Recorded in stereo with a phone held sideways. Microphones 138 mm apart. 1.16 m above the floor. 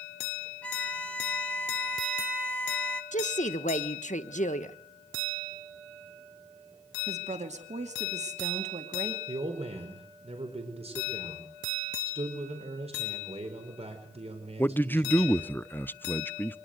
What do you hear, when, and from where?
0.6 s a violin: 10° left (ahead or behind), 1.5 m
3.1 s a woman speaking: 65° left (ahead or behind), 1.3 m
7.1 s a woman speaking: 55° right (ahead or behind), 2.5 m
9.3 s a man speaking: 50° right (ahead or behind), 5 m
14.6 s a man speaking: 15° left (ahead or behind), 0.6 m